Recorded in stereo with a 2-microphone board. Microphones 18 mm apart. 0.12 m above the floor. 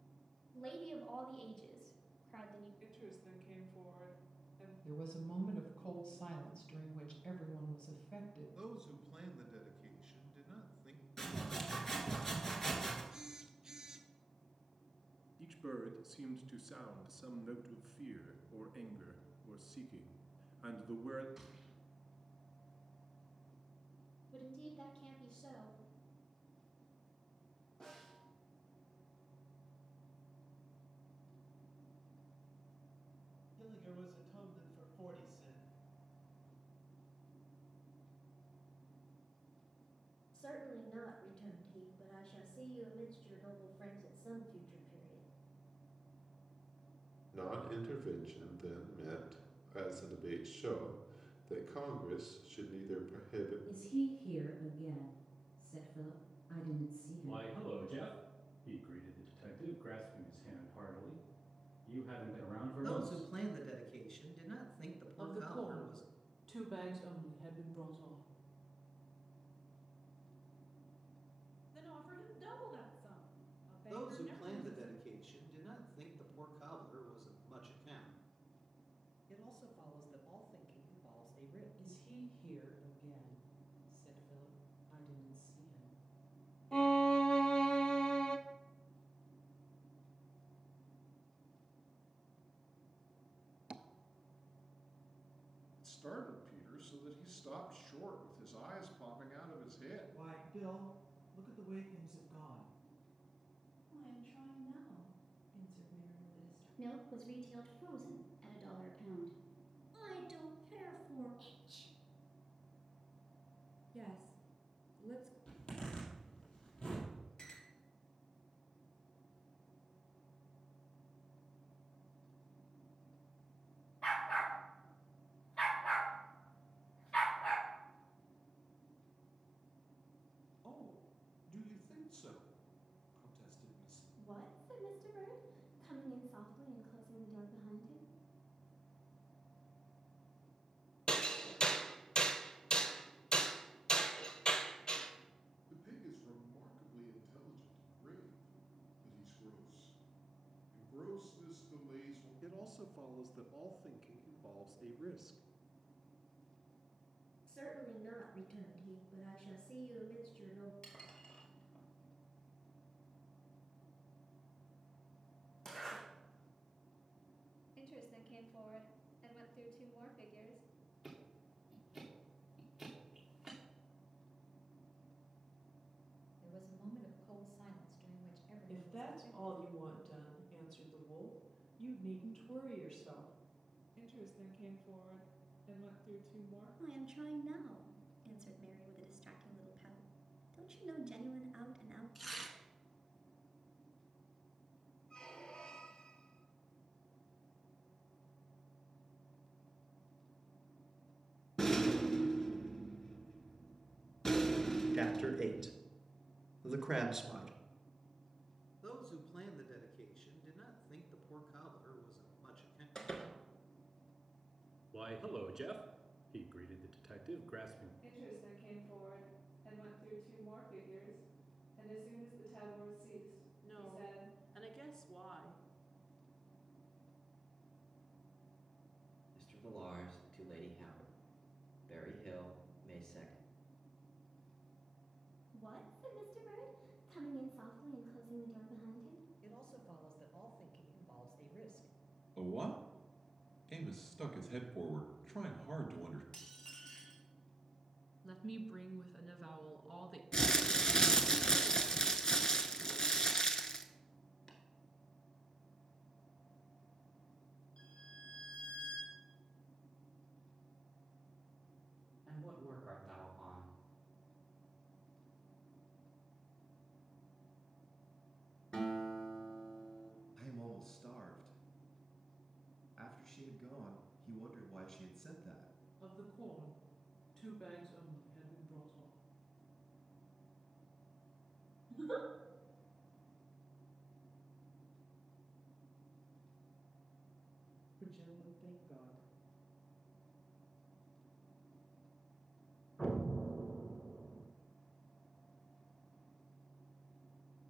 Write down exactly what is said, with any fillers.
"Lady of all the ages," cried the new pitchers then came forward. And there was a moment of cold silence during which everyone was affected. Those who planned the dedication did not think. Each bird seemed to sound some note of fear or anger or seeking, and the word. But indeed that can't be so. Gilliger was atonement for forty cent. Certainly not, returned he, but I shall see you amidst your noble friends at some future period. Non-intervention then meant, as the debates show, that Congress should neither prohibit... Is he here again? said Philip. I didn't see him. Why, hello, Jeff, he greeted the detective, grasping his hand heartily. You haven't been around for months. Those who planned the dedication did not think the poor collar was... Two bags only had been brought on. Then offered him double that sum. Those who planned the dedication did not think the poor cobbler was of much account. It also follows that all thinking involves a risk. Is he here again? said Philip. I didn't see him. It startled Peter so that he stopped short with his eyes popping out of his head. Why, Bill, look at the way things have gone. I am trying now, answered Mary Louise. Milk was retailed frozen at a dollar a pound. I don't care for it. Yes, let's... Oh, do you think so? Protested Miss... What? said Mister Bird, coming in softly and closing the door behind him. The pig is remarkably intelligent and brave, but he's gross. And grossness delays... It also follows that all thinking involves a risk. Certainly not, returned he, but I shall see you amidst your noble... Interest then came forward and went through two more figures. There was a moment of cold silence during which everyone... If that's all you want done, answered the wolf, you needn't worry yourself. Interest then came forward and went through two more. I am trying now, answered Mary with a distracting little pout. Don't you know genuine out and out? Chapter eight. The Crab Spider. Those who planned the dedication did not think the poor cobbler was of much account. Why, hello, Jeff, he greeted the detective, grasping... Interest then came forward and went through two more figures, and as soon as the tableau ceased, no. he said... And I guess why? Mister Villars to Lady Howard. Berry Hill, May second. What? said Mister Bird, coming in softly and closing the door behind him. It also follows that all thinking involves a risk. A what? Amos stuck his head forward, trying hard to understand. Let me bring with an avowal all the... And what work art thou upon? I am almost starved. After she had gone, he wondered why she had said that. Of the corn, two bags only had been brought on. For gentlemen, thank God.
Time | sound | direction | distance
0.5 | a woman speaking | 30° left (ahead or behind) | 2.5 m
2.8 | a woman speaking | 5° right (ahead or behind) | 3 m
4.8 | a woman speaking | 60° left (ahead or behind) | 2.5 m
8.6 | a man speaking | 35° right (ahead or behind) | 1.4 m
11.2 | sawing | 25° left (ahead or behind) | 1.9 m
13.1 | a phone buzzing | 30° right (ahead or behind) | 1.1 m
15.4 | a man speaking | 15° right (ahead or behind) | 1.1 m
21.4 | a gunshot | 15° right (ahead or behind) | 4 m
24.3 | a woman speaking | 45° left (ahead or behind) | 3 m
27.8 | a snare drum | 35° left (ahead or behind) | 5 m
33.6 | a man speaking | 15° right (ahead or behind) | 3.5 m
40.3 | a woman speaking | 50° left (ahead or behind) | 4 m
47.3 | a man speaking | 10° right (ahead or behind) | 2 m
53.7 | a woman speaking | 75° left (ahead or behind) | 5 m
57.2 | a man speaking | 65° left (ahead or behind) | 5 m
62.8 | a man speaking | 30° left (ahead or behind) | 1.9 m
65.2 | a woman speaking | 5° left (ahead or behind) | 3.5 m
71.7 | a woman speaking | 20° left (ahead or behind) | 2.5 m
73.9 | a man speaking | 5° right (ahead or behind) | 2.5 m
79.3 | a man speaking | 30° left (ahead or behind) | 2 m
81.8 | a woman speaking | 60° left (ahead or behind) | 3.5 m
86.7 | a violin | 50° left (ahead or behind) | 0.6 m
93.7 | tapping | 60° right (ahead or behind) | 0.5 m
95.8 | a man speaking | 25° left (ahead or behind) | 1.8 m
100.1 | a man speaking | 30° right (ahead or behind) | 2.5 m
103.9 | a woman speaking | 65° left (ahead or behind) | 3.5 m
106.8 | a woman speaking | 40° left (ahead or behind) | 1.8 m
109.9 | a woman speaking | 30° right (ahead or behind) | 2 m
111.4 | whispering | 5° left (ahead or behind) | 4.5 m
113.9 | a woman speaking | 25° right (ahead or behind) | 2.5 m
115.5 | a zipper | 55° left (ahead or behind) | 3.5 m
117.4 | a clink | 55° left (ahead or behind) | 1.5 m
124.0 | a dog barking | 55° left (ahead or behind) | 4 m
130.6 | a man speaking | 35° left (ahead or behind) | 2.5 m
134.2 | a woman speaking | 15° left (ahead or behind) | 4 m
141.1 | hammering | 55° left (ahead or behind) | 0.9 m
145.7 | a man speaking | 10° right (ahead or behind) | 1.9 m
152.4 | a man speaking | 15° right (ahead or behind) | 1.0 m
157.5 | a woman speaking | 55° left (ahead or behind) | 3 m
160.8 | dishes clattering | 65° left (ahead or behind) | 2.0 m
165.7 | a zipper | 25° left (ahead or behind) | 3.5 m
167.8 | a woman speaking | 50° left (ahead or behind) | 1.9 m
171.0 | ticking | 5° right (ahead or behind) | 2.5 m
176.4 | a woman speaking | 5° left (ahead or behind) | 2.5 m
178.7 | a woman speaking | 30° left (ahead or behind) | 3.5 m
184.0 | a woman speaking | 30° right (ahead or behind) | 2.5 m
186.8 | a woman speaking | 40° right (ahead or behind) | 1.3 m
192.2 | tearing paper | 5° left (ahead or behind) | 1.1 m
195.1 | a squeak | 60° left (ahead or behind) | 0.7 m
201.6 | a rattle | 25° left (ahead or behind) | 0.6 m
204.9 | a man speaking | 20° right (ahead or behind) | 1.6 m
208.8 | a man speaking | 35° left (ahead or behind) | 1.2 m
212.9 | a door slam | 40° left (ahead or behind) | 1.3 m
214.9 | a man speaking | 20° right (ahead or behind) | 1.2 m
218.0 | a woman speaking | 50° left (ahead or behind) | 3 m
223.6 | a woman speaking | 30° left (ahead or behind) | 1.3 m
229.3 | a man speaking | 40° left (ahead or behind) | 2.5 m
235.5 | a woman speaking | 20° left (ahead or behind) | 4 m
239.4 | a man speaking | 55° left (ahead or behind) | 2 m
242.4 | a man speaking | 20° left (ahead or behind) | 2.0 m
246.3 | dishes clattering | 30° left (ahead or behind) | 1.9 m
248.2 | a woman speaking | 15° left (ahead or behind) | 1.1 m
250.3 | crumpling | 40° left (ahead or behind) | 0.8 m
254.5 | tapping | 35° left (ahead or behind) | 1.6 m
257.8 | a violin | 65° left (ahead or behind) | 2.0 m
262.3 | a man speaking | 10° left (ahead or behind) | 4 m
268.7 | a guitar | 40° left (ahead or behind) | 2.0 m
270.4 | a man speaking | 25° left (ahead or behind) | 1.2 m
276.0 | a woman speaking | 40° left (ahead or behind) | 1.9 m
281.9 | a giggle | 10° left (ahead or behind) | 4 m
288.0 | a man speaking | 15° left (ahead or behind) | 1.9 m
293.0 | an explosion | 30° left (ahead or behind) | 1.7 m